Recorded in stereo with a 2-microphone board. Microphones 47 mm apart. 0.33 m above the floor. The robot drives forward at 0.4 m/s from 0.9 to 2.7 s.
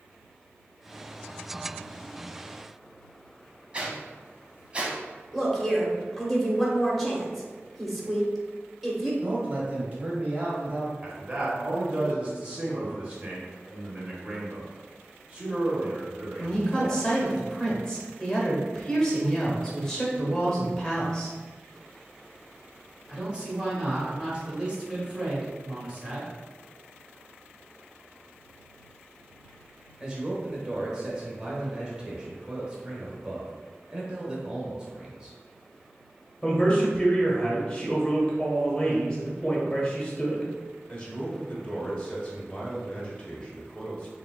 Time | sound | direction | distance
3.7 | a whoosh | 25° right (ahead or behind) | 0.7 m
5.3 | a woman speaking | centre (ahead or behind) | 0.8 m
9.2 | a man speaking | 35° right (ahead or behind) | 1.3 m
11.0 | a man speaking | 20° right (ahead or behind) | 0.9 m
16.4 | a woman speaking | 15° left (ahead or behind) | 0.9 m
23.1 | a man speaking | 20° right (ahead or behind) | 1.4 m
30.0 | a man speaking | 20° right (ahead or behind) | 0.9 m
36.4 | a man speaking | 20° left (ahead or behind) | 1.1 m
40.9 | a man speaking | 20° left (ahead or behind) | 1.2 m